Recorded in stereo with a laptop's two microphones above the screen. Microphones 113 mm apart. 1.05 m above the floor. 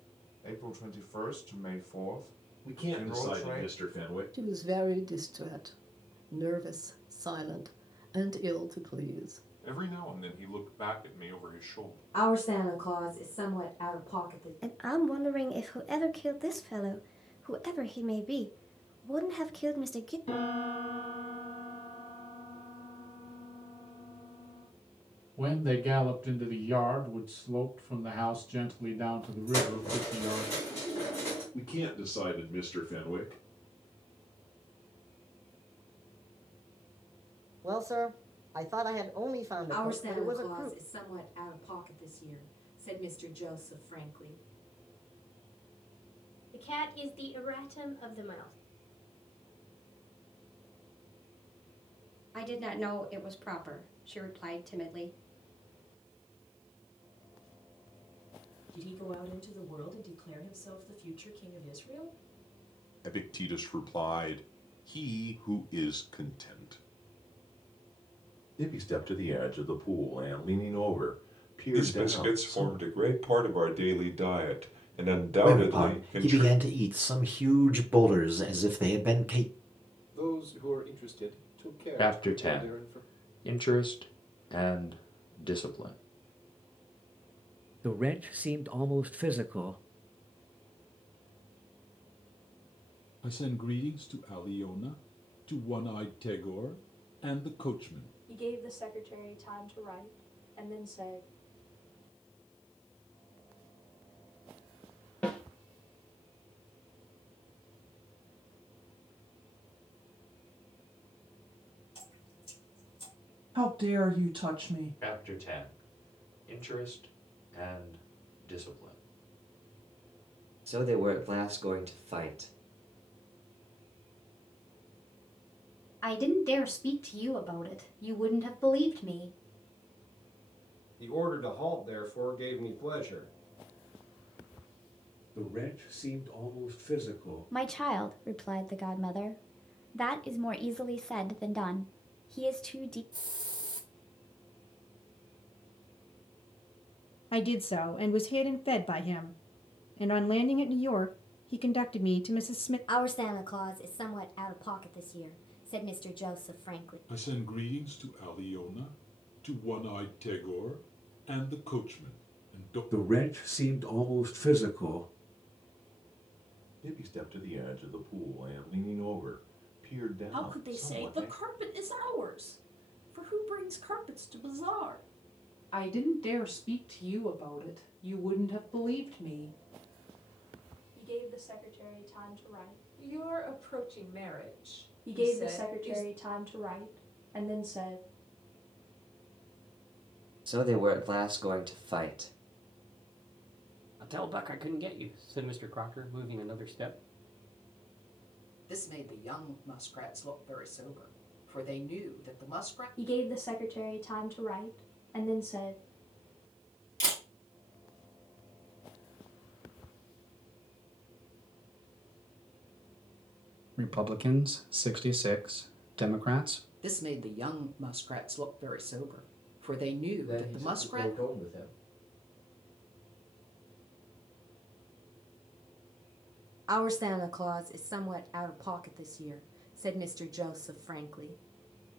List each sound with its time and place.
0.4 s a man speaking: 45° left (ahead or behind), 3.5 m
2.6 s a man speaking: 35° left (ahead or behind), 4 m
4.3 s a woman speaking: 35° right (ahead or behind), 0.7 m
9.6 s a man speaking: 45° left (ahead or behind), 1.5 m
12.1 s a woman speaking: 60° left (ahead or behind), 1.5 m
14.6 s a woman speaking: centre (ahead or behind), 0.6 m
20.3 s a piano: 75° left (ahead or behind), 1.6 m
25.4 s a man speaking: 10° right (ahead or behind), 1.3 m
29.5 s keys jangling: 25° left (ahead or behind), 3 m
31.5 s a man speaking: 35° left (ahead or behind), 1.7 m
37.6 s a man speaking: 30° right (ahead or behind), 1.0 m
39.7 s a woman speaking: 60° left (ahead or behind), 3 m
46.5 s a woman speaking: 65° left (ahead or behind), 1.4 m
52.3 s a woman speaking: centre (ahead or behind), 1.2 m
58.7 s a woman speaking: 50° left (ahead or behind), 4 m
63.0 s a man speaking: 40° left (ahead or behind), 0.8 m
68.6 s a man speaking: 35° left (ahead or behind), 2 m
71.7 s a man speaking: 70° right (ahead or behind), 1.2 m
75.4 s a man speaking: 15° right (ahead or behind), 0.9 m
80.1 s a man speaking: 55° left (ahead or behind), 2 m
82.0 s a man speaking: 45° left (ahead or behind), 0.7 m
87.8 s a man speaking: 15° right (ahead or behind), 0.6 m
93.2 s a man speaking: 50° left (ahead or behind), 0.6 m
98.3 s a woman speaking: 40° left (ahead or behind), 2.5 m
105.2 s a snare drum: 15° left (ahead or behind), 1.0 m
112.0 s dripping: 50° left (ahead or behind), 4 m
113.5 s a woman speaking: 45° right (ahead or behind), 1.1 m
115.0 s a man speaking: 20° left (ahead or behind), 2.5 m
120.7 s a man speaking: 70° right (ahead or behind), 1.0 m
126.0 s a woman speaking: 25° left (ahead or behind), 1.7 m
131.0 s a man speaking: 45° left (ahead or behind), 2.5 m
135.3 s a man speaking: 25° left (ahead or behind), 1.8 m
137.5 s a woman speaking: 5° left (ahead or behind), 0.6 m
143.1 s a hiss: 40° right (ahead or behind), 0.9 m
147.3 s a woman speaking: 55° left (ahead or behind), 0.6 m
152.9 s a woman speaking: 50° left (ahead or behind), 0.8 m
157.1 s a man speaking: 80° left, 1.0 m
162.9 s a man speaking: 25° left (ahead or behind), 0.9 m
166.8 s a man speaking: 65° right (ahead or behind), 1.3 m
170.3 s a woman speaking: 65° right (ahead or behind), 1.0 m
175.7 s a woman speaking: 55° left (ahead or behind), 2 m
181.0 s a woman speaking: 35° left (ahead or behind), 2.5 m
183.0 s a woman speaking: 55° left (ahead or behind), 3.5 m
185.1 s a woman speaking: 20° right (ahead or behind), 0.8 m
190.5 s a man speaking: 45° right (ahead or behind), 0.9 m
194.0 s a man speaking: 45° right (ahead or behind), 0.8 m
198.7 s a woman speaking: 65° left (ahead or behind), 1.9 m
203.0 s a woman speaking: 25° left (ahead or behind), 0.9 m
207.0 s a camera shutter: 35° left (ahead or behind), 1.9 m
213.8 s a man speaking: 50° right (ahead or behind), 1.0 m
216.8 s a woman speaking: 60° right (ahead or behind), 0.9 m
220.2 s a man speaking: 50° left (ahead or behind), 2.5 m
226.7 s a woman speaking: 35° right (ahead or behind), 0.7 m